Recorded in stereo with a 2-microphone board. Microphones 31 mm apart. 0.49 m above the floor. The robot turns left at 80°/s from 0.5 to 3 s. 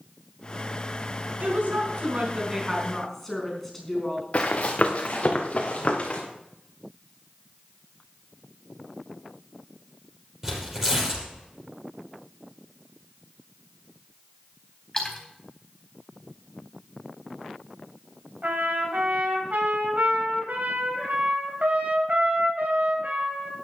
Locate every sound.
1.4 s a woman speaking: 60° right, 4.5 m; by 4.2 s 170° left, 4.5 m
4.3 s running footsteps: 40° left (ahead or behind), 2 m
10.4 s tearing paper: 15° right (ahead or behind), 5 m
14.9 s a splash: 20° left (ahead or behind), 4 m
18.4 s a trumpet: 65° right (ahead or behind), 3.5 m